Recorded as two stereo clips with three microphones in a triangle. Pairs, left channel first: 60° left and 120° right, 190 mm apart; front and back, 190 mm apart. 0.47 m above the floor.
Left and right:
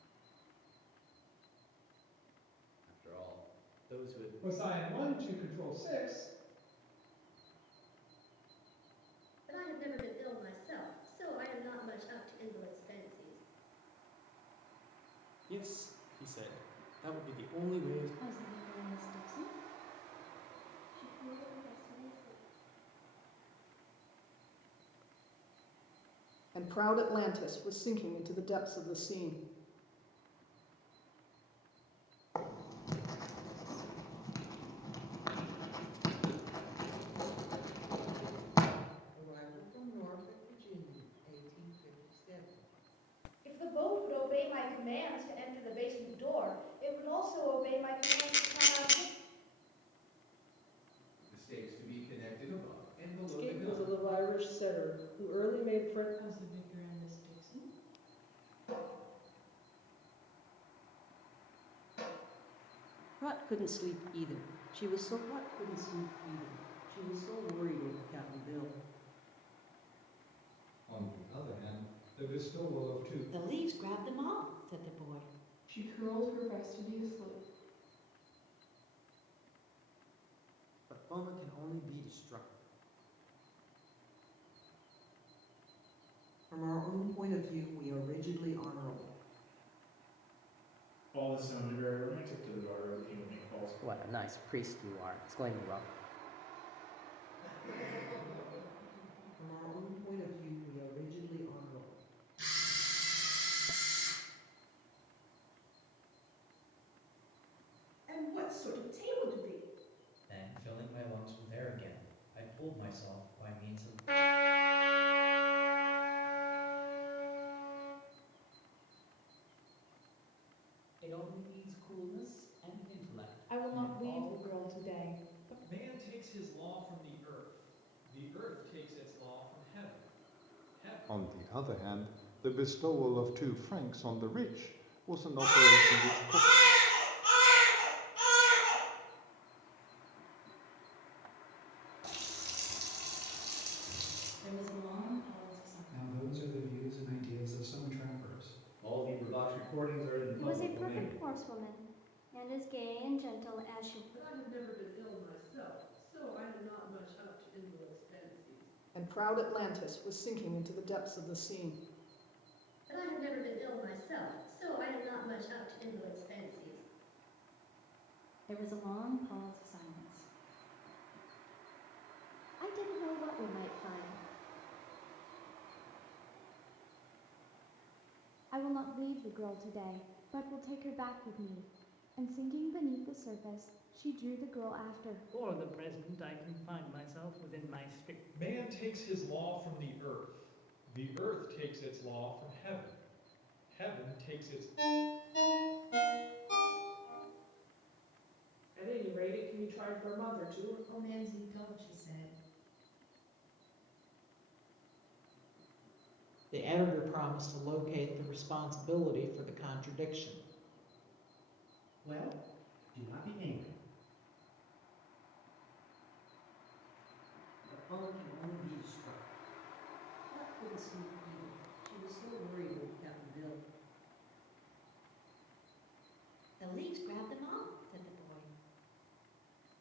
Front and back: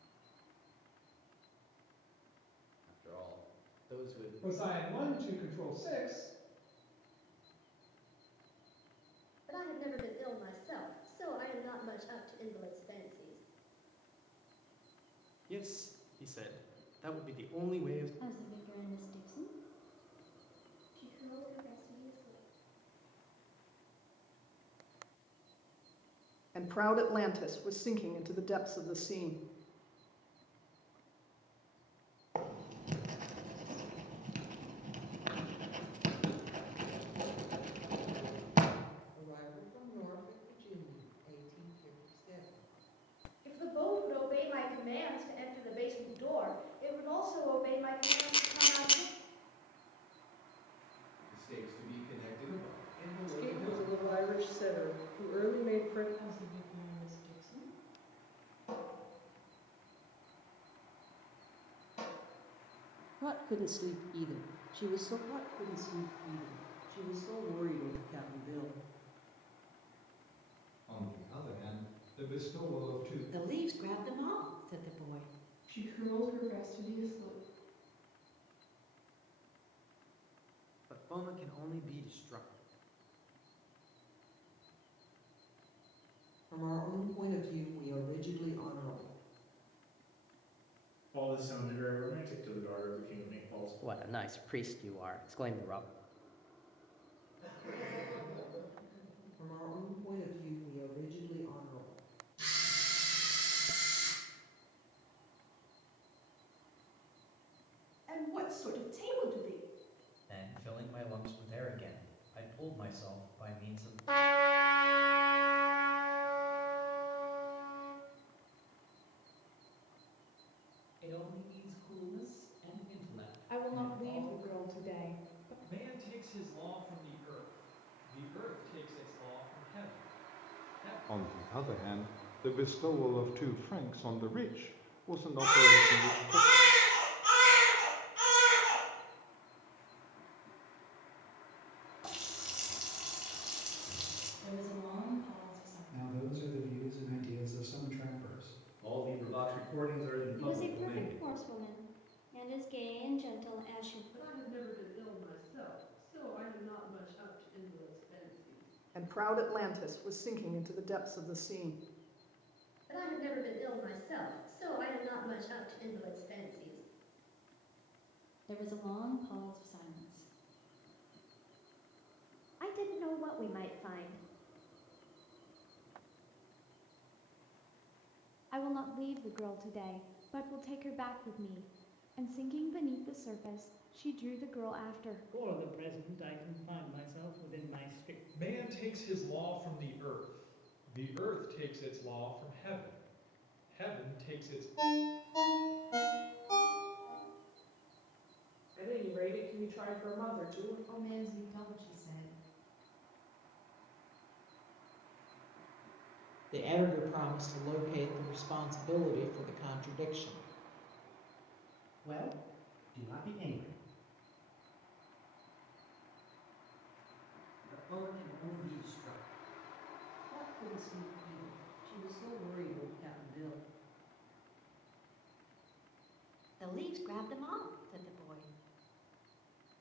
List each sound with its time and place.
2.9 s a man speaking: 120° right, 1.9 m
4.4 s a woman speaking: 75° right, 2 m
9.5 s a woman speaking: 70° left, 1.8 m
15.5 s a man speaking: 100° right, 1.3 m
18.2 s a woman speaking: 25° left, 1.2 m
20.9 s a woman speaking: 145° right, 3.5 m
26.6 s a woman speaking: 80° left, 0.8 m
32.4 s writing: 130° left, 0.9 m
39.1 s a woman speaking: 35° left, 2 m
43.5 s a woman speaking: 15° left, 2.5 m
48.0 s a camera shutter: 65° left, 0.6 m
51.3 s a man speaking: 40° left, 3.5 m
53.3 s a woman speaking: 10° left, 1.6 m
56.2 s a woman speaking: 130° right, 3 m
58.7 s a cupboard door: 50° left, 3 m
63.2 s a woman speaking: 140° left, 0.8 m
65.3 s a woman speaking: 125° left, 1.2 m
70.9 s a man speaking: 40° left, 3.5 m
73.3 s a woman speaking: 165° right, 1.4 m
75.7 s a woman speaking: 10° right, 3.5 m
80.9 s a man speaking: 110° right, 1.2 m
86.5 s a woman speaking: 50° right, 1.7 m
91.1 s a man speaking: 15° left, 4.5 m
93.8 s a man speaking: 85° right, 0.7 m
97.4 s laughter: 35° left, 3.5 m
99.4 s a woman speaking: 55° left, 1.4 m
102.4 s a camera shutter: 115° right, 3.5 m
108.1 s a woman speaking: 90° right, 3.5 m
110.3 s a man speaking: 75° left, 3 m
114.1 s a trumpet: 65° left, 1.6 m
121.0 s a man speaking: 5° right, 2.5 m
123.5 s a woman speaking: 20° left, 1.6 m
125.6 s a man speaking: 115° right, 4 m
131.1 s a man speaking: 65° right, 0.9 m
135.4 s a baby crying: 5° right, 4.5 m
142.0 s a running tap: 95° right, 1.5 m
144.4 s a woman speaking: 120° right, 4 m
145.9 s a man speaking: 140° right, 3.5 m
148.8 s a man speaking: 25° left, 5 m
150.4 s a woman speaking: 10° right, 1.3 m
154.1 s a woman speaking: 50° left, 3.5 m
158.9 s a woman speaking: 105° left, 1.1 m
162.9 s a woman speaking: 40° left, 3 m
168.5 s a woman speaking: straight ahead, 1.1 m
172.6 s a woman speaking: 60° left, 1.0 m
178.5 s a woman speaking: 90° right, 0.7 m
185.3 s a woman speaking: 155° left, 1.4 m
188.3 s a man speaking: 25° left, 2 m
194.8 s a ringtone: 75° left, 1.4 m
198.8 s a woman speaking: 115° right, 1.7 m
200.9 s a woman speaking: 65° left, 4 m
206.5 s a woman speaking: 145° right, 1.1 m
212.0 s a man speaking: 90° right, 2 m
217.7 s a man speaking: 5° left, 5 m
220.3 s a woman speaking: 95° right, 3 m
226.6 s a woman speaking: 85° left, 1.7 m